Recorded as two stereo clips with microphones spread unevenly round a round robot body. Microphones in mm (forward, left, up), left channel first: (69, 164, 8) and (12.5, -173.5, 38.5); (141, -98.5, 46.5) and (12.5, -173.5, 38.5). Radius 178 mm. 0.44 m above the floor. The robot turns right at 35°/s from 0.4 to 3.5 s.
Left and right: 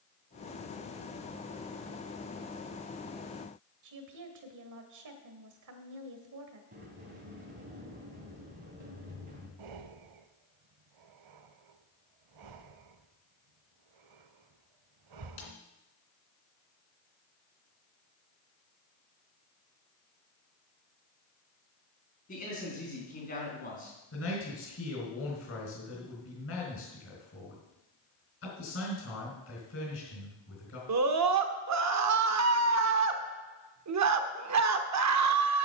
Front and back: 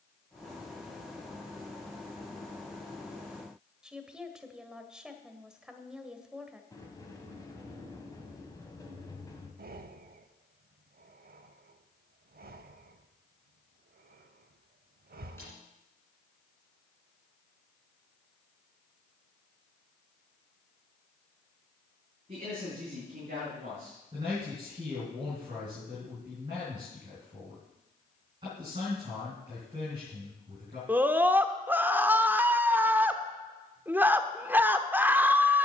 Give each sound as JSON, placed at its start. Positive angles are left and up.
{"t": 3.8, "sound": "a woman speaking", "azimuth_deg": -65, "distance_m": 1.8}
{"t": 6.7, "sound": "a sliding door", "azimuth_deg": -40, "distance_m": 3.0}
{"t": 9.6, "sound": "breathing", "azimuth_deg": -135, "distance_m": 0.5}
{"t": 15.4, "sound": "a snare drum", "azimuth_deg": 115, "distance_m": 2.5}
{"t": 22.3, "sound": "a man speaking", "azimuth_deg": 150, "distance_m": 4.0}
{"t": 24.1, "sound": "a man speaking", "azimuth_deg": 135, "distance_m": 4.5}
{"t": 30.9, "sound": "a scream", "azimuth_deg": -80, "distance_m": 1.1}